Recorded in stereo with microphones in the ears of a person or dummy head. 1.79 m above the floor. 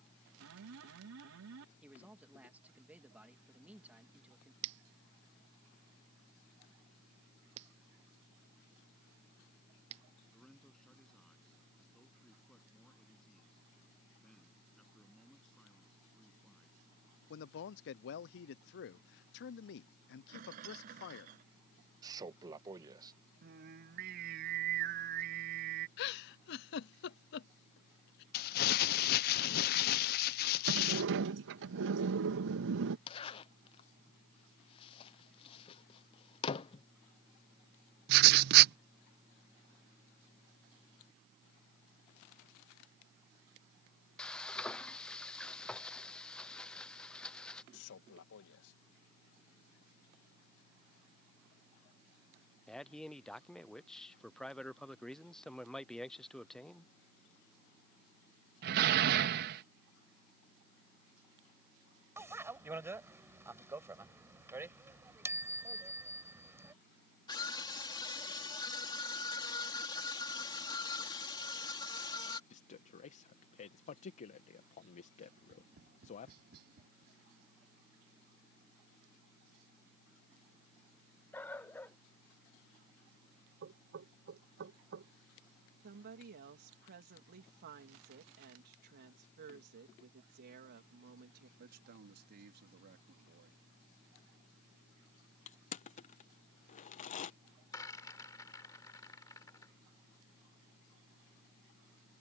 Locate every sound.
0.4 s an alarm: 85° right
1.8 s a man speaking: 10° right (ahead or behind)
4.6 s a finger snap: 40° right (ahead or behind)
10.3 s a man speaking: centre (ahead or behind)
17.3 s a man speaking: 60° left (ahead or behind)
20.3 s a rattle: 50° right (ahead or behind)
22.0 s a man speaking: 25° right (ahead or behind)
23.4 s singing: 55° right (ahead or behind)
26.0 s a giggle: 55° left (ahead or behind)
28.3 s crumpling: 50° left (ahead or behind)
30.7 s a sliding door: 65° right (ahead or behind)
33.1 s a zipper: 25° left (ahead or behind)
38.1 s writing: 60° right (ahead or behind)
44.2 s frying: 5° left (ahead or behind)
47.7 s a man speaking: 75° left (ahead or behind)
52.7 s a man speaking: centre (ahead or behind)
58.6 s a door slam: 55° right (ahead or behind)
62.2 s a bicycle bell: 10° right (ahead or behind)
67.3 s a scream: 30° left (ahead or behind)
72.5 s a man speaking: 50° left (ahead or behind)
75.4 s tapping: 55° right (ahead or behind)
81.3 s a dog barking: 10° left (ahead or behind)
83.6 s knocking: 60° right (ahead or behind)
85.8 s a woman speaking: 55° right (ahead or behind)
91.6 s a man speaking: 55° right (ahead or behind)
95.5 s crushing: 45° left (ahead or behind)
97.7 s a rattle: 25° left (ahead or behind)